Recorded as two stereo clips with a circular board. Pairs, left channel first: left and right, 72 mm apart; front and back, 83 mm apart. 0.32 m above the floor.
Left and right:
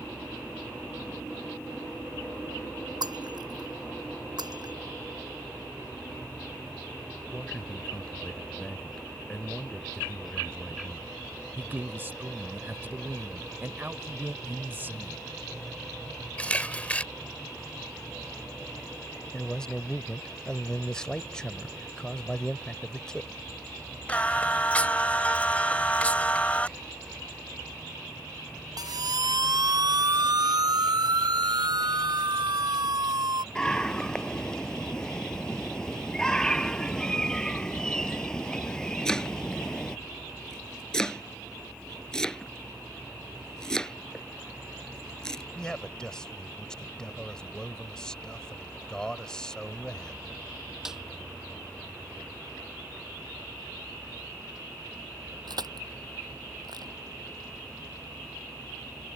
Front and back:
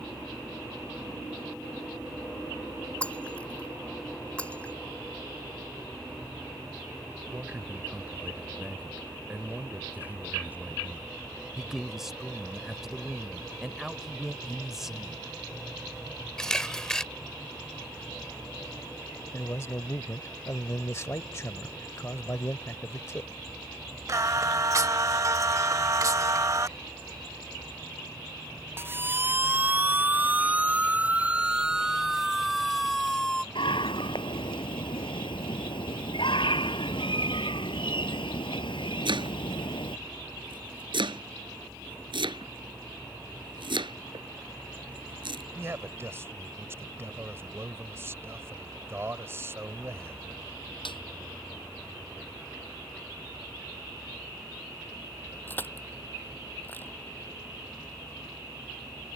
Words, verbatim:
Washington contemplated landing and wondered if he were in his right mind. He gave a spoon after the wind, and out he went insane. There was no movement other than the slight tremor caused by the impact of the kick. We have a destiny in which the devil has woven the stuff and God has sown the heaven.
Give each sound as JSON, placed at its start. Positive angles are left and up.
{"t": 3.0, "sound": "breaking glass", "azimuth_deg": -75}
{"t": 7.3, "sound": "a man speaking", "azimuth_deg": 145}
{"t": 11.6, "sound": "a man speaking", "azimuth_deg": -100}
{"t": 16.4, "sound": "a camera shutter", "azimuth_deg": 70}
{"t": 19.3, "sound": "a man speaking", "azimuth_deg": 20}
{"t": 24.1, "sound": "singing", "azimuth_deg": 150}
{"t": 28.8, "sound": "a siren", "azimuth_deg": -120}
{"t": 33.5, "sound": "a scream", "azimuth_deg": 10}
{"t": 39.0, "sound": "chopping", "azimuth_deg": 170}
{"t": 45.5, "sound": "a man speaking", "azimuth_deg": 160}
{"t": 50.9, "sound": "a snare drum", "azimuth_deg": -10}
{"t": 55.5, "sound": "crushing", "azimuth_deg": -65}